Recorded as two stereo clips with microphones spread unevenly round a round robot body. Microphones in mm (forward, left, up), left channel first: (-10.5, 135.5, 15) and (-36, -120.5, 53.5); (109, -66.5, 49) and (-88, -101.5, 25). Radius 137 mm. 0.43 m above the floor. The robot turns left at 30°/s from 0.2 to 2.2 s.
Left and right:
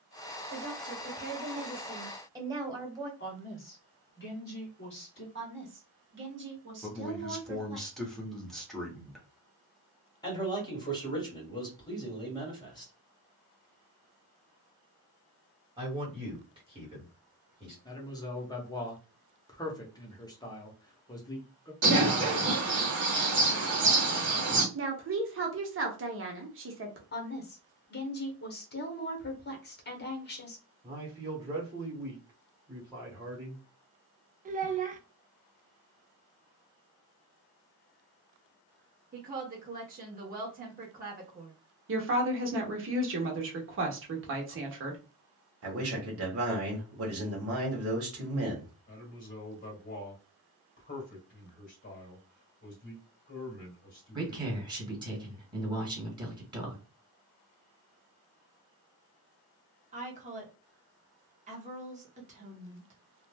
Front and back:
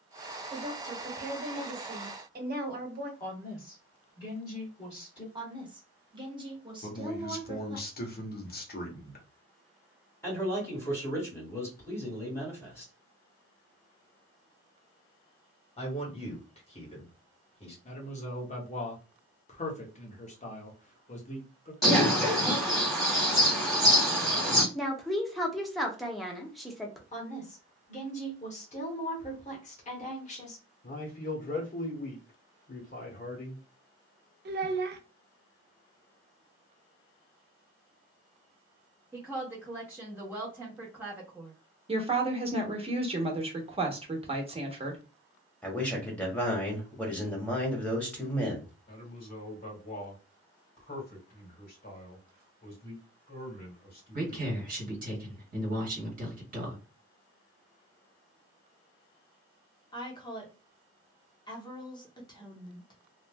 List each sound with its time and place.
0.5 s a woman speaking: 125° right, 1.5 m; by 3.1 s 175° right, 1.5 m
3.2 s a woman speaking: 65° left, 1.9 m
5.3 s a woman speaking: 125° right, 1.4 m
6.8 s a man speaking: 5° left, 1.0 m
10.2 s a man speaking: 85° left, 1.5 m
15.8 s a man speaking: 30° right, 1.5 m
17.9 s a man speaking: 40° left, 0.9 m
21.8 s a bird: 90° right, 1.7 m
24.8 s a woman speaking: 90° right, 1.0 m
27.1 s a woman speaking: 65° left, 1.2 m
30.8 s a man speaking: 20° right, 1.0 m
34.5 s a child speaking: 160° right, 0.6 m
39.1 s a woman speaking: 115° right, 1.0 m
41.9 s a woman speaking: 125° right, 1.1 m
45.6 s a man speaking: 80° right, 1.2 m
48.9 s a man speaking: 45° left, 2 m
54.1 s a man speaking: 170° right, 1.6 m
59.9 s a woman speaking: 50° right, 1.1 m